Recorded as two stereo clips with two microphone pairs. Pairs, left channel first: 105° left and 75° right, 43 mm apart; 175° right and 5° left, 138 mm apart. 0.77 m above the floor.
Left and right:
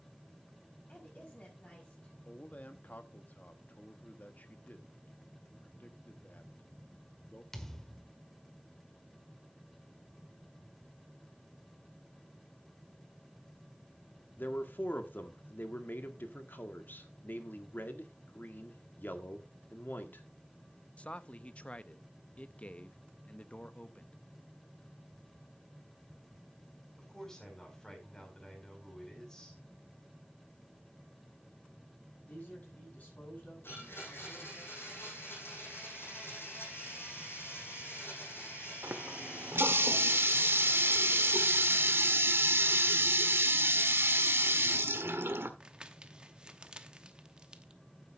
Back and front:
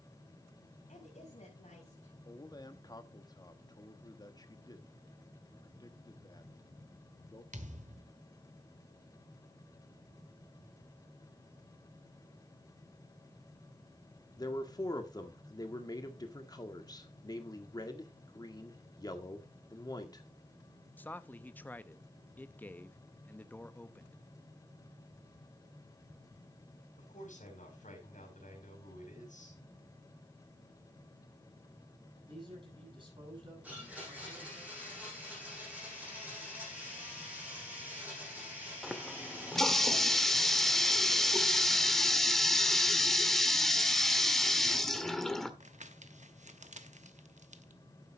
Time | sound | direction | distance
0.9 | a woman speaking | 155° left | 4.5 m
2.2 | a man speaking | 135° left | 1.2 m
7.5 | a thud | 25° left | 1.3 m
14.4 | a man speaking | 130° left | 1.6 m
21.0 | a man speaking | 120° left | 0.7 m
27.0 | a man speaking | straight behind | 5.5 m
32.3 | a man speaking | 55° left | 7.5 m
33.6 | a blender | 85° left | 6.5 m
38.8 | a running tap | 85° right | 1.3 m
45.6 | crumpling | 10° right | 0.9 m